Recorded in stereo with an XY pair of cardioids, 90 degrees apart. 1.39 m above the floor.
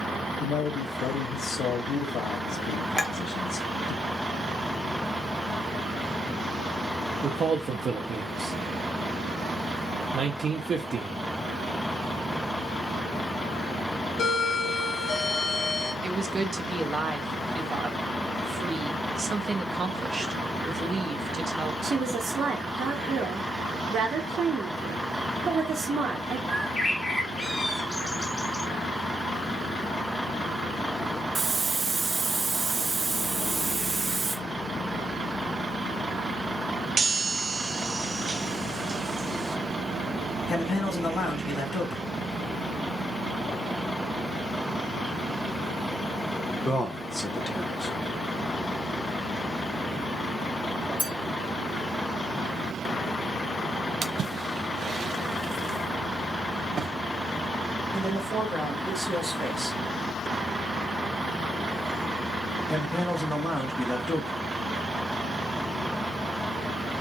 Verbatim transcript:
The melody flooding his soul revives being compositions. Recalled from Philippines, nineteen fifteen. It was good to be alive, he thought. Free, something accomplished, with leave to tell. She was a slight, hot girl, rather plain looking, but with a smart and... Can the panels in the lounge be left open? Gone, said the tenants. And in the foreground, Lucille's face. Can the panels in the lounge be left open?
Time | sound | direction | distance
0.4 | a man speaking | 70° left | 0.8 m
2.9 | a clink | straight ahead | 1.0 m
7.2 | a man speaking | 55° right | 0.6 m
14.2 | a doorbell | 65° left | 1.2 m
16.0 | a woman speaking | 40° right | 0.8 m
21.8 | a woman speaking | 55° right | 1.2 m
26.5 | a bird | 10° left | 1.9 m
31.4 | a hiss | 65° right | 1.2 m
37.0 | a chime | 35° right | 0.5 m
40.5 | a man speaking | 55° left | 1.6 m
46.6 | a man speaking | 10° left | 0.9 m
51.0 | a clink | 5° left | 2.0 m
54.0 | a splash | 70° right | 0.5 m
57.9 | a woman speaking | 15° right | 1.7 m
62.7 | a man speaking | 5° left | 1.3 m